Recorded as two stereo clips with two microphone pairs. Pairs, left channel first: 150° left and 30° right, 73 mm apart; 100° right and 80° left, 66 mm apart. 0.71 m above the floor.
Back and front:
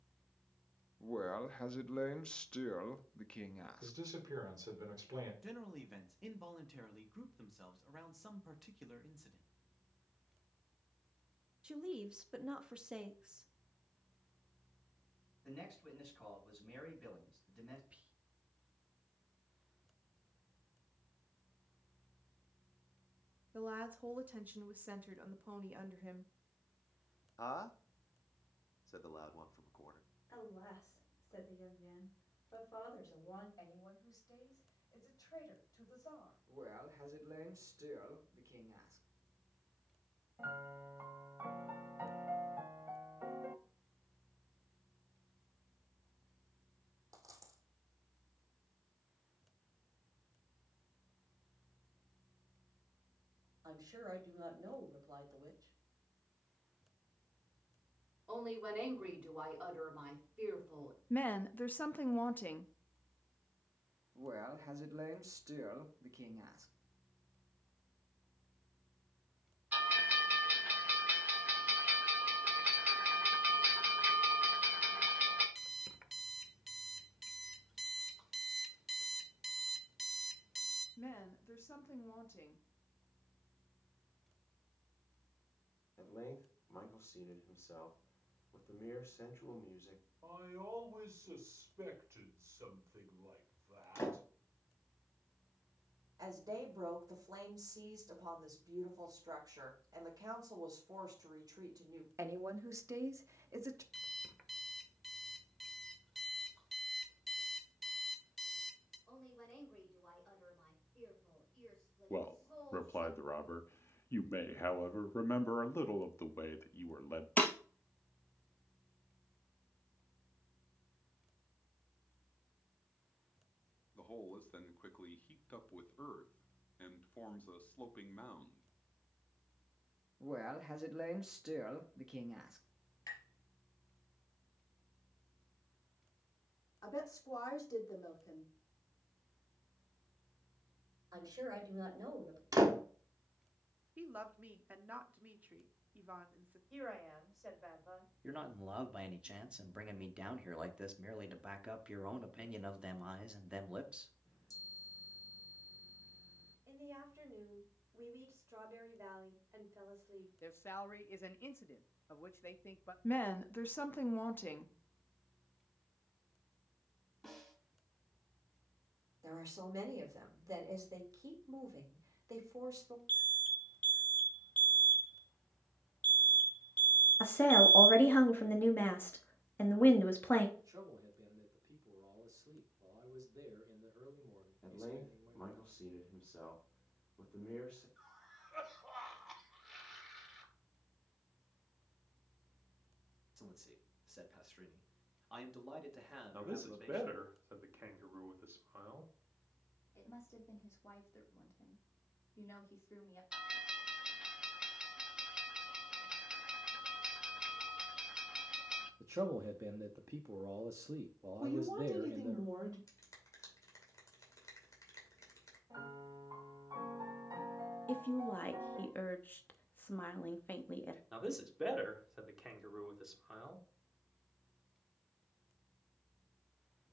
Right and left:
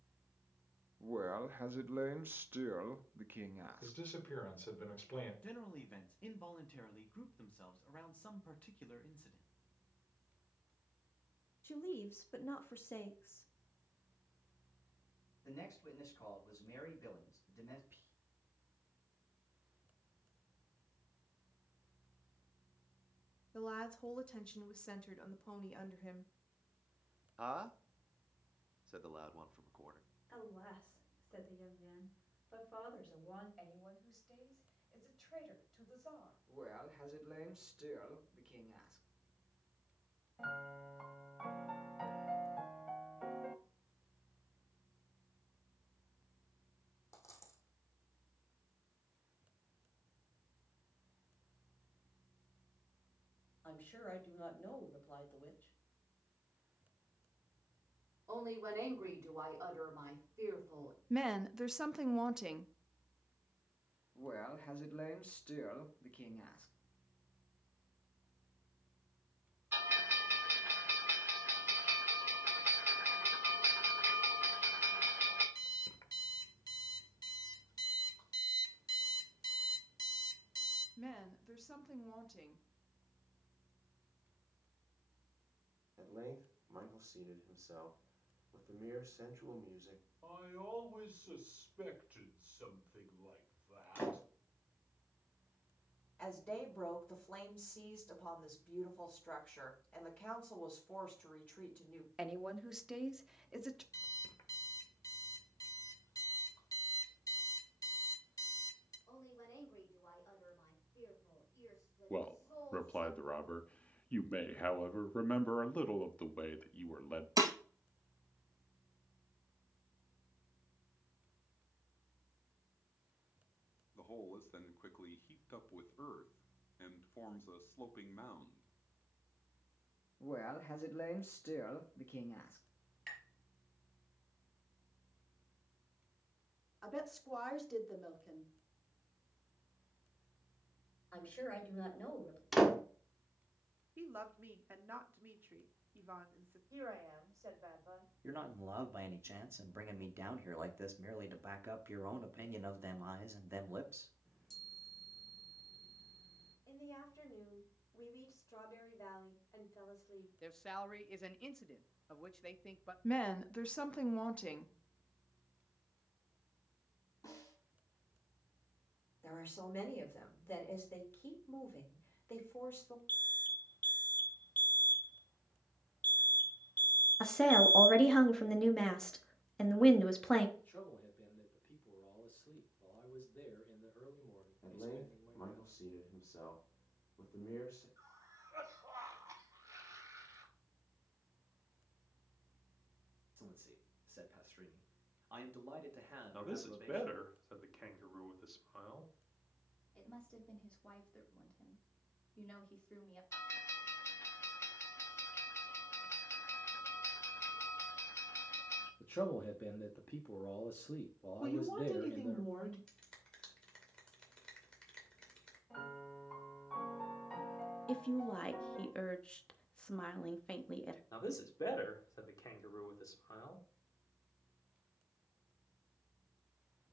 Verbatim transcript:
Well, has it lain still? The king asked. His disappearance had been explained. General events involuntarily group themselves around some particular incident. She leaves, but not forsakes. The next witness called was Mary Billings, the domestic... The lad's whole attention was centered on the pony under him. Ah? Said the loud one from a corner. Alas, said the young man, but father's a one. Anyone who stays is a traitor to the Tsar. Well, has it lain still? The king asked. I'm sure I do not know, replied the witch. Only when angry do I utter my fearful... Man, there's something wanting. Well, has it lain still? The king asked. Man, there's something wanting. At length, Michael seated himself with the mere sensual music. I always suspected something like that. As day broke, the flames seized upon this beautiful structure, and the council was forced to retreat to New... Anyone who stays is a... Only when angry do I utter my fearful, ear-splitting... Well, replied the robber, you may, however, remember a little of the way that you were led... The hole is then quickly heaped up with earth and forms a sloping mound. Well, has it lain still? The king asked. I bet squires did the milking. I'm sure I do not know. He loved me and not Dmitri, Ivan insisted. Here I am, said Vadva. You're not in love by any chance and bringing me down here like this merely to back up your own opinion of them eyes and them lips? In the afternoon, we reached Strawberry Valley and fell asleep. Their salary is an incident of which they think but... Man, there's something wanting. There are so many of them that as they keep moving, they force the... A sail already hung from the new mast, and the wind was playing. The trouble had been that the people were all asleep while I was there in the early morning. At length, Michael seated himself with the mere... Excellency, said Pastrini, I am delighted to have... Now this is better, said the kangaroo with a smile. It must have been his wife that ruined him. You know he threw me up... The trouble had been that the people were all asleep while well, I was there in the... Will you want anything warned? If you like, he urged, smiling faintly at her. Now this is better, said the kangaroo with a smile.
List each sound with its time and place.
1.0 s a man speaking: 85° left, 0.6 m
3.8 s a man speaking: 40° right, 2.5 m
5.4 s a man speaking: 115° right, 1.0 m
11.6 s a woman speaking: 95° right, 0.9 m
15.4 s a man speaking: 140° right, 4 m
17.9 s whispering: 35° left, 0.9 m
23.5 s a woman speaking: 45° right, 0.9 m
27.4 s a man speaking: 145° left, 0.7 m
30.3 s a woman speaking: 175° right, 3.5 m
33.6 s a woman speaking: 170° left, 4 m
36.5 s a man speaking: straight ahead, 2 m
40.4 s a piano: straight ahead, 0.6 m
47.1 s a dropped coin: 60° right, 2.5 m
53.6 s a woman speaking: 40° right, 3 m
58.3 s a woman speaking: 45° left, 2.5 m
61.1 s a woman speaking: 140° left, 0.5 m
64.2 s a man speaking: 35° right, 1.0 m
69.7 s a bell: 30° left, 2.5 m
75.5 s an alarm clock: 115° right, 0.8 m
81.0 s a woman speaking: 170° left, 0.9 m
86.0 s a man speaking: 105° left, 2.0 m
90.2 s a man speaking: 15° left, 2.5 m
94.0 s a door slam: 160° right, 3 m
96.2 s a woman speaking: 35° right, 2.5 m
102.2 s a woman speaking: straight ahead, 1.0 m
103.9 s an alarm clock: 120° right, 1.0 m
109.1 s a woman speaking: 125° right, 2.5 m
112.1 s a man speaking: 170° right, 0.7 m
117.4 s breaking glass: 85° left, 1.9 m
124.0 s a man speaking: 145° right, 0.9 m
130.2 s a man speaking: 105° right, 0.7 m
133.1 s tapping: straight behind, 4 m
136.8 s a woman speaking: 170° left, 1.5 m
141.1 s a woman speaking: 35° right, 3.5 m
142.5 s a door slam: 10° right, 1.3 m
144.0 s a woman speaking: 30° left, 0.9 m
146.7 s a woman speaking: 60° left, 3.5 m
148.2 s a man speaking: 40° left, 1.1 m
154.2 s a chime: 175° left, 3 m
156.7 s a woman speaking: 75° right, 2.5 m
160.4 s a man speaking: 175° left, 0.6 m
163.0 s a woman speaking: 165° right, 0.7 m
167.2 s a snare drum: 125° right, 4.5 m
169.2 s a woman speaking: 50° right, 2.5 m
173.1 s an alarm: 150° right, 1.4 m
177.2 s a woman speaking: straight behind, 1.0 m
180.6 s a man speaking: 45° right, 1.9 m
184.6 s a man speaking: 135° right, 1.8 m
188.0 s a cough: 55° left, 2.5 m
193.4 s a man speaking: 50° left, 1.4 m
196.3 s a man speaking: 5° right, 1.4 m
199.9 s a woman speaking: 170° right, 2 m
203.3 s a bell: 100° right, 1.0 m
209.0 s a man speaking: 55° right, 0.7 m
211.4 s a woman speaking: 30° right, 1.8 m
212.9 s a finger snap: 175° right, 2.5 m
215.7 s a piano: 20° right, 2.5 m
217.9 s a woman speaking: 170° right, 0.8 m
221.1 s a man speaking: 110° right, 1.6 m